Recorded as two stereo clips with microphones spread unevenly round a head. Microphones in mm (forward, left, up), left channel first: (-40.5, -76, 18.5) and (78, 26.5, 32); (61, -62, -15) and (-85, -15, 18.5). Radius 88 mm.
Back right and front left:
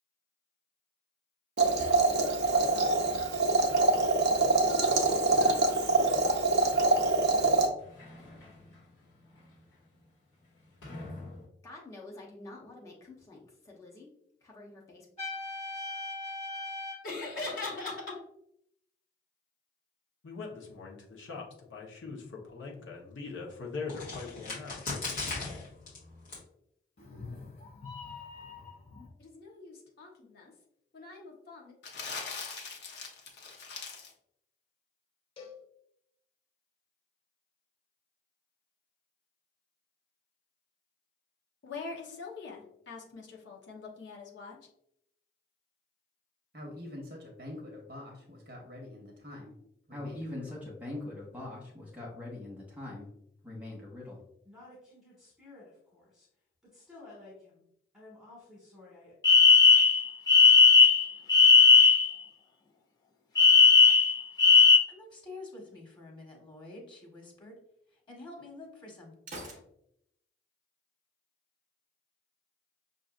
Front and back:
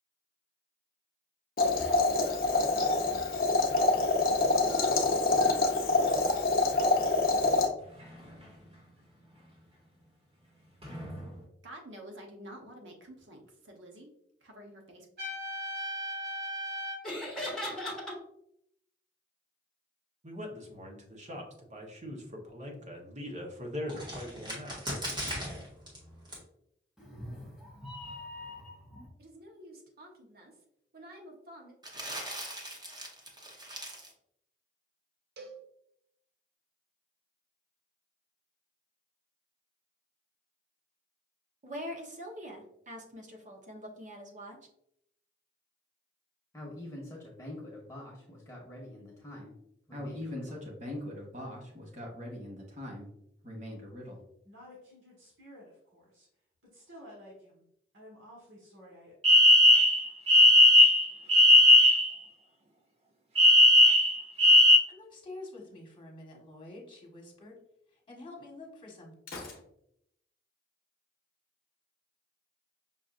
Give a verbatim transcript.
God knows I do not want to make complaints, said Lizzie, covering her face. We went this morning to the shops to buy shoes for Polenka and Lita, for theirs are quite worn out. It is no use talking thus, when I am of fond... Where is Sylvia? Asked Mister Fulton, looking at his watch. How even such a banquet of bosh was got ready in the time. How even such a banquet of bosh was got ready in the time remained a riddle. Not a kindred spirit, of course, but still I like him, and I'm awfully sorry I... Come upstairs with me for a minute, Lloyd, she whispered, and help me look for some...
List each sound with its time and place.
1.6 s boiling: 30° left, 0.6 m
7.8 s a sliding door: 150° right, 1.7 m
11.6 s a woman speaking: 145° left, 0.8 m
15.2 s a trumpet: 165° left, 2 m
17.0 s laughter: 110° right, 1.3 m
20.2 s a man speaking: 155° right, 1.0 m
23.9 s a crack: 170° right, 1.5 m
27.0 s a cat meowing: 135° right, 1.0 m
29.2 s a woman speaking: 175° right, 1.0 m
31.8 s crumpling: 130° right, 0.9 m
35.4 s a cowbell: 155° left, 0.6 m
41.6 s a woman speaking: 160° right, 1.0 m
46.5 s a man speaking: 60° left, 0.8 m
49.9 s a man speaking: 120° left, 1.0 m
54.5 s a woman speaking: 130° left, 1.2 m
59.2 s a fire alarm: 165° right, 0.6 m
64.9 s a woman speaking: 75° right, 1.4 m
69.3 s a gunshot: 20° left, 0.7 m